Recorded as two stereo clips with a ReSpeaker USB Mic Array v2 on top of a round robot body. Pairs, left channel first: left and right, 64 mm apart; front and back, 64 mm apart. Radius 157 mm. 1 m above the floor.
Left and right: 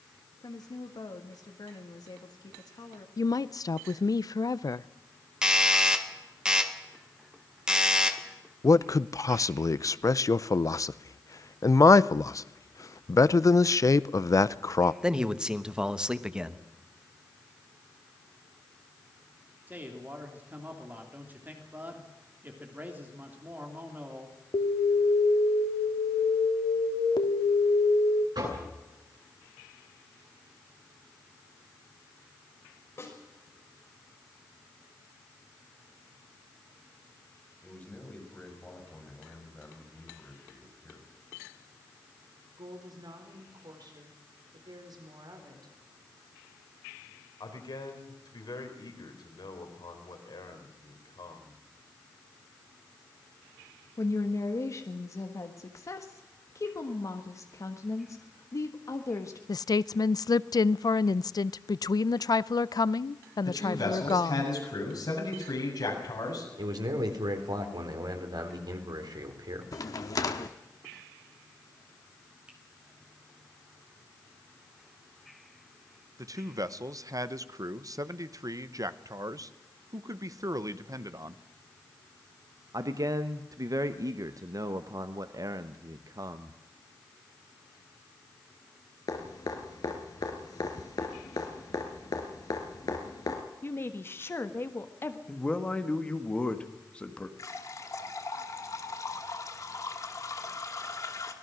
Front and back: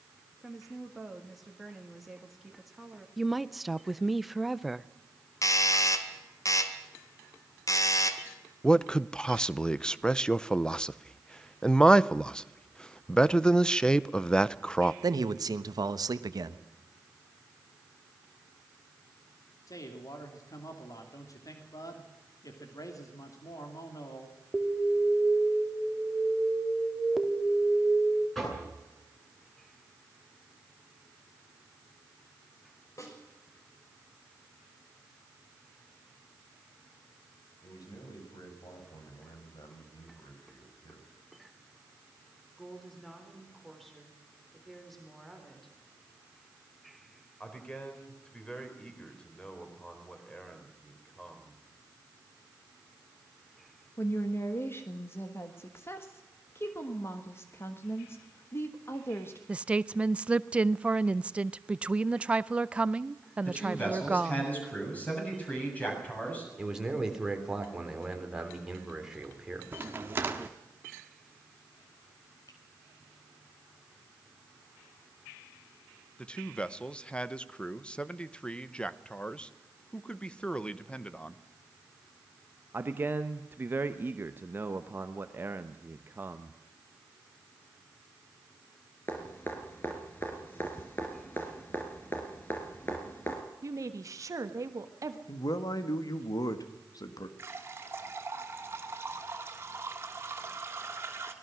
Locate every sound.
0.4 s a woman speaking: 95° left, 2 m
3.2 s a woman speaking: 95° left, 0.7 m
5.4 s a doorbell: 10° right, 2 m
8.6 s a man speaking: 75° left, 0.8 m
15.0 s a man speaking: 165° right, 1.2 m
19.7 s a man speaking: 25° right, 3 m
24.5 s an alarm: 95° left, 1.5 m
28.4 s knocking: 85° right, 9.5 m
33.0 s a snare drum: 40° left, 6 m
37.6 s a man speaking: 20° left, 8 m
42.6 s a woman speaking: 85° right, 4.5 m
47.4 s a man speaking: 80° left, 4 m
54.0 s a woman speaking: 55° left, 1.6 m
59.5 s a woman speaking: 110° left, 0.6 m
63.5 s a man speaking: 70° left, 7 m
66.6 s a man speaking: 100° right, 4 m
69.7 s a crack: 125° left, 0.8 m
72.5 s a finger snap: 15° right, 4 m
76.2 s a man speaking: 70° right, 1.2 m
82.7 s a man speaking: 120° right, 0.9 m
89.1 s dripping: 60° left, 2.5 m
93.6 s a woman speaking: 145° left, 1.3 m
95.3 s a man speaking: 20° left, 1.8 m
97.4 s a running tap: 130° left, 3 m